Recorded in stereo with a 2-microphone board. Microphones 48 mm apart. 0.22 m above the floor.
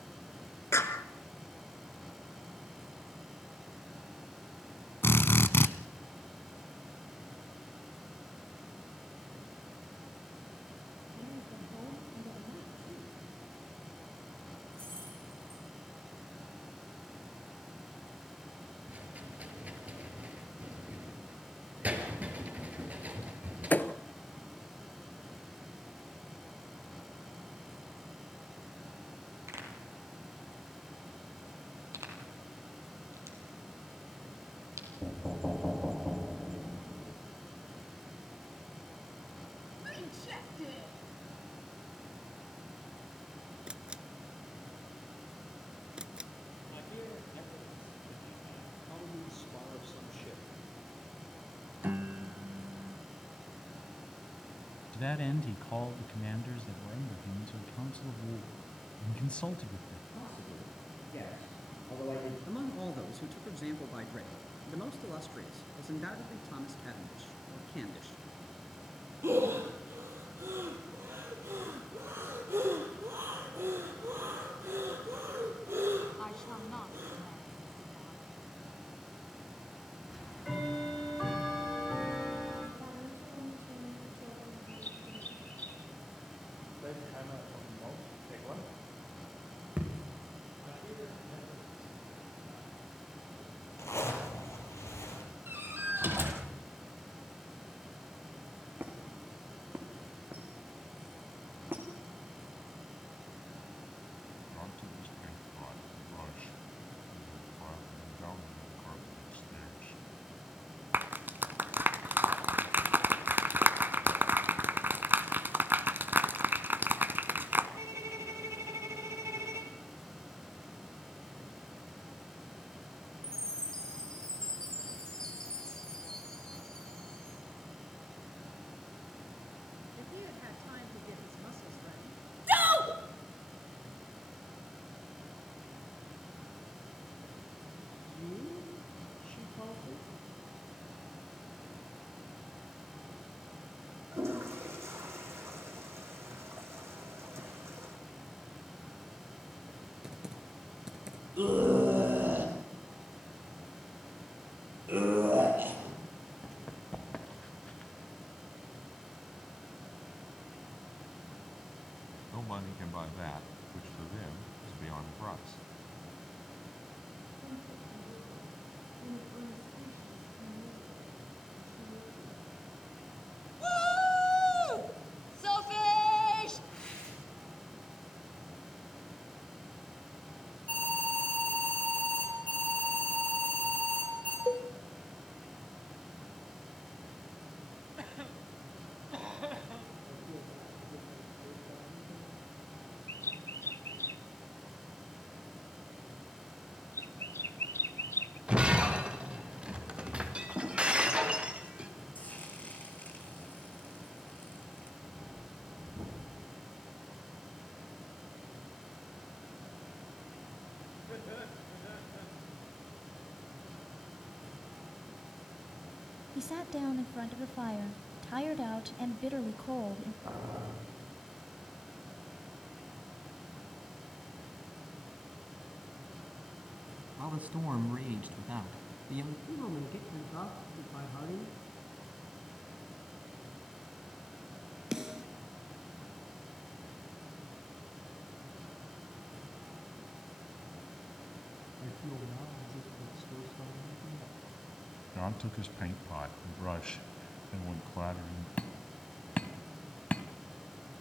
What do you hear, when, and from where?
0.7 s a clap: 65° left (ahead or behind), 2 m
5.0 s a drill: 55° left (ahead or behind), 1.1 m
11.1 s a woman speaking: 55° right (ahead or behind), 5.5 m
14.7 s keys jangling: 50° right (ahead or behind), 8 m
18.9 s a rattle: 35° right (ahead or behind), 5 m
23.7 s a thud: 35° left (ahead or behind), 1.0 m
29.5 s a pop: 80° right, 4.5 m
35.0 s knocking: 5° right (ahead or behind), 1.2 m
39.8 s a woman speaking: centre (ahead or behind), 1.2 m
43.7 s a camera shutter: 20° right (ahead or behind), 0.5 m
46.7 s a man speaking: 45° left (ahead or behind), 6 m
48.9 s a man speaking: 5° left (ahead or behind), 5 m
51.8 s a piano: 45° right (ahead or behind), 0.6 m
54.9 s a man speaking: 25° left (ahead or behind), 1.1 m
60.1 s a man speaking: 50° left (ahead or behind), 5.5 m
62.5 s a man speaking: 5° left (ahead or behind), 2.5 m
69.2 s breathing: 60° right (ahead or behind), 4.5 m
76.2 s a woman speaking: 10° left (ahead or behind), 2 m
80.1 s ticking: centre (ahead or behind), 6 m
82.7 s a woman speaking: 60° right (ahead or behind), 8 m
84.7 s a bird: 30° left (ahead or behind), 2.5 m
86.8 s hammering: 25° right (ahead or behind), 7 m
90.6 s a man speaking: 20° right (ahead or behind), 9 m
93.8 s a zipper: 80° left, 7 m
95.5 s a door slam: 50° right (ahead or behind), 5 m
98.8 s a squeak: 45° right (ahead or behind), 4.5 m
104.5 s a man speaking: 30° left (ahead or behind), 1.8 m
110.9 s a clap: 45° right (ahead or behind), 1.4 m
117.8 s a violin: 75° right (ahead or behind), 2.5 m
123.2 s a chime: 15° left (ahead or behind), 7.5 m
130.0 s a woman speaking: 65° right (ahead or behind), 2.5 m
132.5 s a shout: 40° right (ahead or behind), 1.8 m
137.8 s a woman speaking: 20° left (ahead or behind), 5.5 m
144.1 s a toilet flushing: 60° right (ahead or behind), 5.5 m
150.0 s typing on a keyboard: 15° right (ahead or behind), 2.5 m
151.4 s a scream: 45° right (ahead or behind), 7 m
156.4 s running footsteps: 5° left (ahead or behind), 3.5 m; by 157.9 s 25° left (ahead or behind), 4 m
162.3 s a man speaking: 15° left (ahead or behind), 1.2 m
167.4 s a woman speaking: 80° right, 9 m
173.6 s a shout: 15° left (ahead or behind), 1.8 m
176.7 s tearing paper: 15° left (ahead or behind), 6.5 m
180.7 s an alarm: 30° left (ahead or behind), 9.5 m
184.5 s a cowbell: 30° left (ahead or behind), 3 m
188.0 s a cough: 20° right (ahead or behind), 1.2 m
190.1 s a man speaking: 60° right (ahead or behind), 6.5 m
193.1 s a bird: 60° left (ahead or behind), 0.7 m
198.5 s breaking glass: 25° right (ahead or behind), 4.5 m
202.2 s frying: 35° left (ahead or behind), 4 m
205.0 s breathing: 70° right (ahead or behind), 8.5 m
211.1 s laughter: 45° left (ahead or behind), 4.5 m
216.3 s a woman speaking: 10° right (ahead or behind), 1.0 m
220.2 s boiling: 65° right (ahead or behind), 7.5 m
227.2 s a man speaking: 30° right (ahead or behind), 1.6 m
229.5 s a man speaking: 45° left (ahead or behind), 2 m
234.9 s a snare drum: 10° right (ahead or behind), 3 m
241.8 s a man speaking: centre (ahead or behind), 1.9 m
245.2 s a man speaking: 15° left (ahead or behind), 1.1 m
248.6 s hammering: 25° left (ahead or behind), 1.5 m